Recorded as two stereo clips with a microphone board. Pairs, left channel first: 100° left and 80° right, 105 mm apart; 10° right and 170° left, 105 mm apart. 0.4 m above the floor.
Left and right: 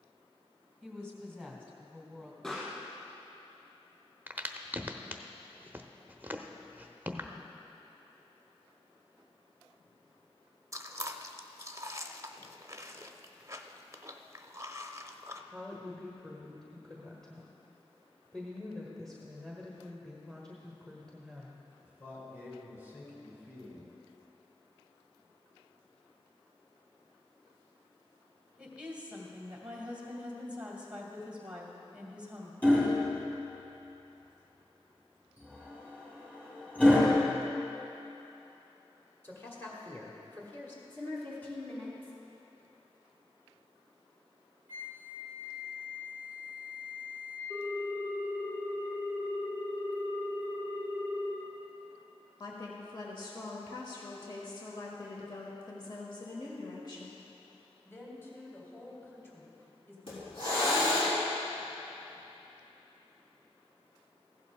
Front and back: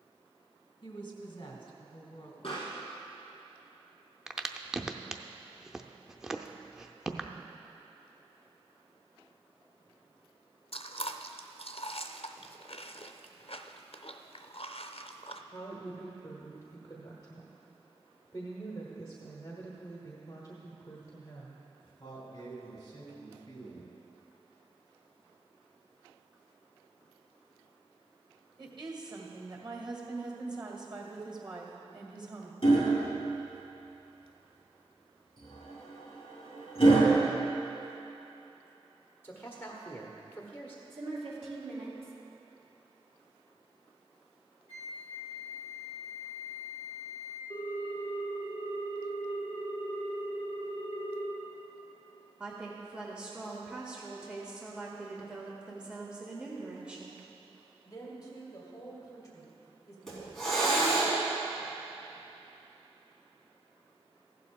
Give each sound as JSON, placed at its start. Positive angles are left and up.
{"t": 0.8, "sound": "a woman speaking", "azimuth_deg": 20, "distance_m": 2.0}
{"t": 2.4, "sound": "a pop", "azimuth_deg": 20, "distance_m": 4.0}
{"t": 4.3, "sound": "a crack", "azimuth_deg": -115, "distance_m": 0.6}
{"t": 10.7, "sound": "chewing", "azimuth_deg": -20, "distance_m": 0.5}
{"t": 15.5, "sound": "a woman speaking", "azimuth_deg": 20, "distance_m": 1.3}
{"t": 21.8, "sound": "a man speaking", "azimuth_deg": 35, "distance_m": 3.5}
{"t": 28.6, "sound": "a woman speaking", "azimuth_deg": -155, "distance_m": 2.0}
{"t": 32.6, "sound": "hammering", "azimuth_deg": 25, "distance_m": 2.5}
{"t": 39.2, "sound": "a man speaking", "azimuth_deg": 45, "distance_m": 1.4}
{"t": 40.9, "sound": "a woman speaking", "azimuth_deg": 175, "distance_m": 3.0}
{"t": 44.7, "sound": "a flute", "azimuth_deg": -140, "distance_m": 1.3}
{"t": 47.5, "sound": "a ringtone", "azimuth_deg": 50, "distance_m": 4.0}
{"t": 52.4, "sound": "a woman speaking", "azimuth_deg": 90, "distance_m": 1.3}
{"t": 57.9, "sound": "a woman speaking", "azimuth_deg": 35, "distance_m": 2.0}
{"t": 60.1, "sound": "a hiss", "azimuth_deg": 75, "distance_m": 4.0}